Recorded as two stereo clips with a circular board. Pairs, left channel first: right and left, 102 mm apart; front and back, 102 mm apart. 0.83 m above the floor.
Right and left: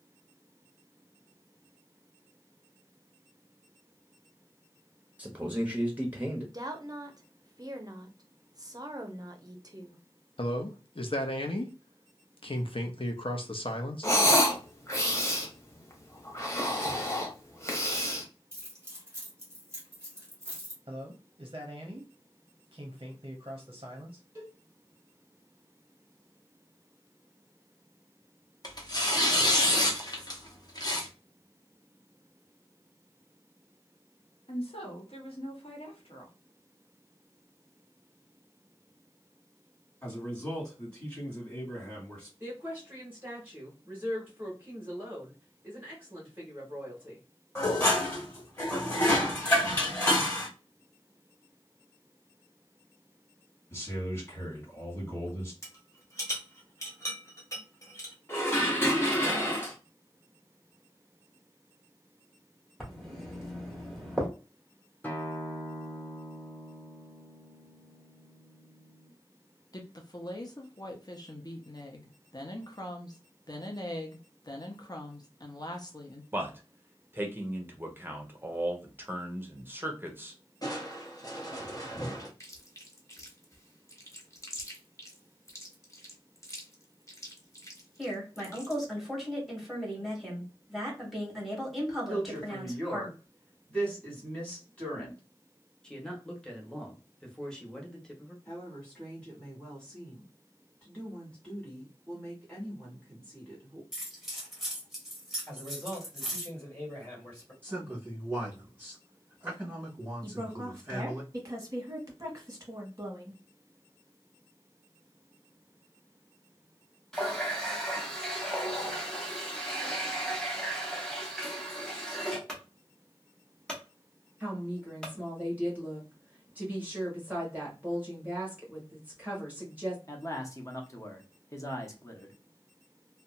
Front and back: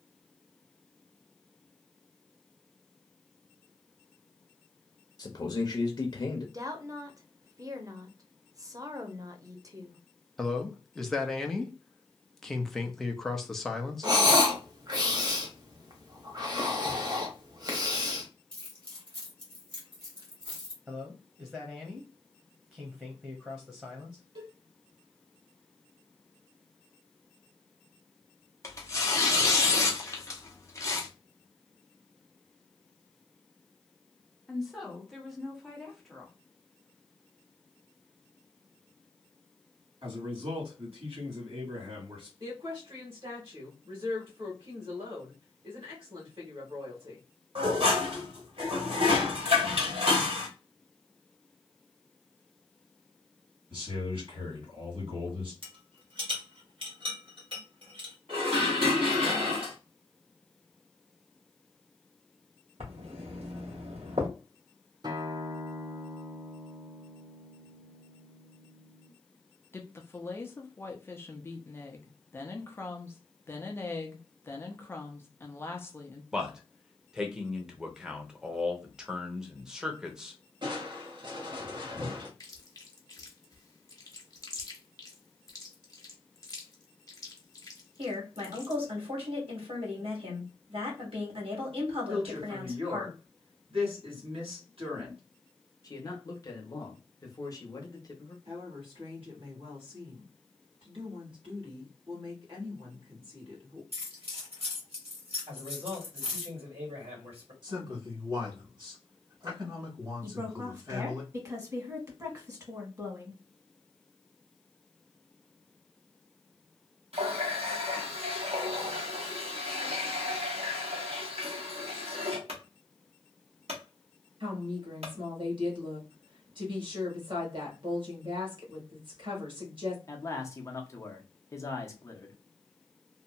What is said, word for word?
Supposing she is detained. Doubt not, fear not, sorrow not, ye two. Hello? Is that Annie? Came faintly across the silence. Hello? Is that Annie? Came faintly across the silence. And so, there was no fight after all. As a result, the teachings of Abraham were... The equestrian statue, reserved for kings alone, is an excellent figure of royalty. The sailors carried all the gold as... Dip the fillets of whitefish in beaten egg, then in crumbs, then in egg, then in crumbs, and lastly in... But, taking into account all the turns and circuits... Here, my uncle's unfortunate infirmity met him, that of being unable in public to pronounce pardon. This is Miss Durant. She had not looked at it long before she wetted the tip of her... However strange it may well seem, to do one's duty will make anyone conceited who... As a result, the teachings of Abraham were... Sympathy widens. Economic wants include off family... There because we heard the breakfast horn blowing. How meager and small they did look. To be sure, beside that bulging basket with its cover suggest... At last he went up to her. His eyes glittered.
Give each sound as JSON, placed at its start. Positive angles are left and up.
{"t": 5.2, "sound": "a man speaking", "azimuth_deg": 20, "distance_m": 0.6}
{"t": 6.5, "sound": "a woman speaking", "azimuth_deg": 130, "distance_m": 0.6}
{"t": 10.4, "sound": "a man speaking", "azimuth_deg": -85, "distance_m": 0.6}
{"t": 14.0, "sound": "breathing", "azimuth_deg": -145, "distance_m": 0.8}
{"t": 18.5, "sound": "keys jangling", "azimuth_deg": 150, "distance_m": 1.4}
{"t": 20.9, "sound": "a man speaking", "azimuth_deg": 110, "distance_m": 0.6}
{"t": 24.4, "sound": "a cowbell", "azimuth_deg": 150, "distance_m": 1.4}
{"t": 28.6, "sound": "tearing paper", "azimuth_deg": -55, "distance_m": 0.7}
{"t": 34.5, "sound": "a woman speaking", "azimuth_deg": -90, "distance_m": 1.1}
{"t": 40.0, "sound": "a man speaking", "azimuth_deg": -160, "distance_m": 2.0}
{"t": 42.4, "sound": "a woman speaking", "azimuth_deg": 160, "distance_m": 1.4}
{"t": 47.5, "sound": "dishes clattering", "azimuth_deg": -160, "distance_m": 1.8}
{"t": 53.7, "sound": "a man speaking", "azimuth_deg": -155, "distance_m": 1.9}
{"t": 55.6, "sound": "a rattle", "azimuth_deg": -150, "distance_m": 1.4}
{"t": 58.3, "sound": "dishes clattering", "azimuth_deg": -160, "distance_m": 1.3}
{"t": 62.8, "sound": "writing", "azimuth_deg": 180, "distance_m": 1.3}
{"t": 65.0, "sound": "a guitar", "azimuth_deg": -155, "distance_m": 0.7}
{"t": 69.7, "sound": "a woman speaking", "azimuth_deg": -60, "distance_m": 0.6}
{"t": 76.3, "sound": "a man speaking", "azimuth_deg": 110, "distance_m": 0.7}
{"t": 80.6, "sound": "crushing", "azimuth_deg": -140, "distance_m": 0.9}
{"t": 82.4, "sound": "chewing", "azimuth_deg": -40, "distance_m": 0.8}
{"t": 88.0, "sound": "a woman speaking", "azimuth_deg": 180, "distance_m": 1.6}
{"t": 92.1, "sound": "a woman speaking", "azimuth_deg": -165, "distance_m": 1.9}
{"t": 95.8, "sound": "a man speaking", "azimuth_deg": -15, "distance_m": 0.9}
{"t": 98.5, "sound": "a woman speaking", "azimuth_deg": -170, "distance_m": 1.9}
{"t": 103.9, "sound": "keys jangling", "azimuth_deg": 175, "distance_m": 1.5}
{"t": 105.5, "sound": "a man speaking", "azimuth_deg": -160, "distance_m": 1.7}
{"t": 107.6, "sound": "a man speaking", "azimuth_deg": 150, "distance_m": 1.4}
{"t": 110.2, "sound": "a woman speaking", "azimuth_deg": 135, "distance_m": 1.2}
{"t": 117.1, "sound": "a running tap", "azimuth_deg": -175, "distance_m": 0.8}
{"t": 122.5, "sound": "a clunk", "azimuth_deg": -175, "distance_m": 0.9}
{"t": 124.4, "sound": "a woman speaking", "azimuth_deg": 160, "distance_m": 1.5}
{"t": 130.1, "sound": "a man speaking", "azimuth_deg": -45, "distance_m": 0.8}